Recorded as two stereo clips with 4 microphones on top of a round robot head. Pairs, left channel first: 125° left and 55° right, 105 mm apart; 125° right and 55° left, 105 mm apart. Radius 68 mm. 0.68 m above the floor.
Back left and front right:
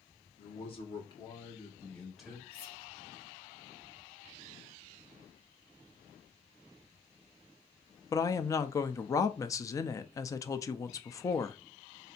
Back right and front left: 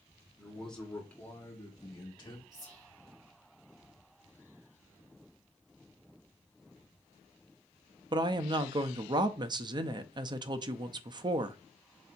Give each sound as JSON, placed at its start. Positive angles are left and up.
{"t": 0.4, "sound": "a man speaking", "azimuth_deg": 145, "distance_m": 2.5}
{"t": 2.5, "sound": "whispering", "azimuth_deg": 105, "distance_m": 2.5}
{"t": 8.1, "sound": "a woman speaking", "azimuth_deg": 80, "distance_m": 0.6}